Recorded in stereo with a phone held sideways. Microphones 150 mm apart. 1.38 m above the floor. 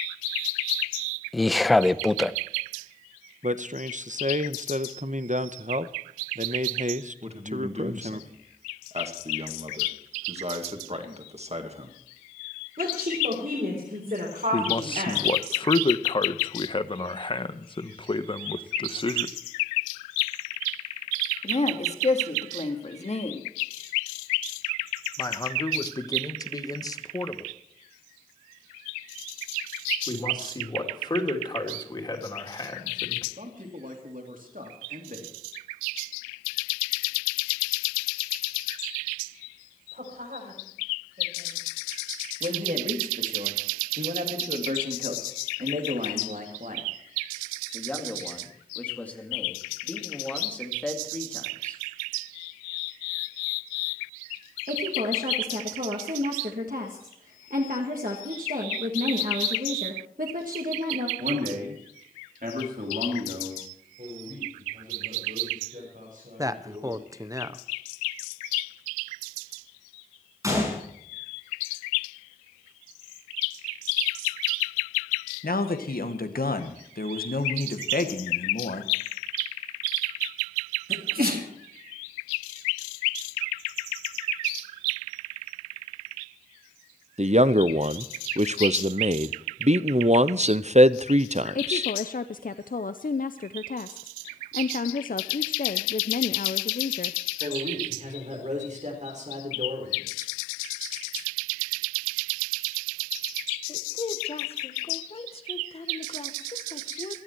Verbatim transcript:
Hija de puta. But strange to say, instead of coming down to help, they made haste to reproach him. Asked the young mother, whose eyes had brightened at the sight of him. What cheap Bohemians consider coffee? We must see what further cards we have in our hands and play them with decision. The man was scarcely to blame for his name. My hunger was beginning to be insupportable. We must see what further cards we have in our hands. And some people like the liver stuffed and baked. Papa. When he had reached the shore, he went up into a birchen coach and made the lions lie quiet. The younger one, which was the maid, beaten once and fed three times. A pupil as sharp as Capitola soon mastered her tasks, and found herself each day with many hours of leisure, with which she did not know. One day, ever so long ago, that hold to now. Now that he owned a gun, there was no need of begging anymore. The younger one, which was the maid, beaten once and fed three times. A pupil as sharp as Capitola soon mastered her tasks, and found herself each day with many hours of leisure. For a week, he hasn't let Rosie step outside the door with him. Dear Jasper, go right straight down in the grass, just like you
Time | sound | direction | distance
1.3 | a man speaking | centre (ahead or behind) | 0.6 m
3.4 | a man speaking | 55° right (ahead or behind) | 0.7 m
7.2 | a man speaking | 45° right (ahead or behind) | 2.0 m
12.8 | a woman speaking | 75° right (ahead or behind) | 3.5 m
14.5 | a man speaking | 35° left (ahead or behind) | 0.9 m
21.4 | a woman speaking | 45° left (ahead or behind) | 1.9 m
25.2 | a man speaking | 25° left (ahead or behind) | 1.1 m
30.1 | a man speaking | 30° left (ahead or behind) | 2.5 m
33.4 | a man speaking | 65° right (ahead or behind) | 3 m
39.9 | a woman speaking | 85° right | 5 m
42.4 | a man speaking | 65° right (ahead or behind) | 2.5 m
47.7 | a man speaking | 10° left (ahead or behind) | 2 m
54.7 | a woman speaking | 70° right (ahead or behind) | 1.6 m
61.2 | a man speaking | 65° right (ahead or behind) | 2.5 m
64.0 | a man speaking | 60° right (ahead or behind) | 6 m
66.4 | a man speaking | 20° right (ahead or behind) | 0.7 m
70.4 | a gunshot | 20° right (ahead or behind) | 5.5 m
75.4 | a man speaking | 80° left | 1.3 m
80.9 | a sneeze | 85° right | 1.9 m
87.2 | a man speaking | 50° right (ahead or behind) | 0.5 m
91.5 | a woman speaking | 65° left (ahead or behind) | 0.6 m
97.4 | a man speaking | 55° right (ahead or behind) | 4 m
103.7 | a woman speaking | 40° left (ahead or behind) | 1.3 m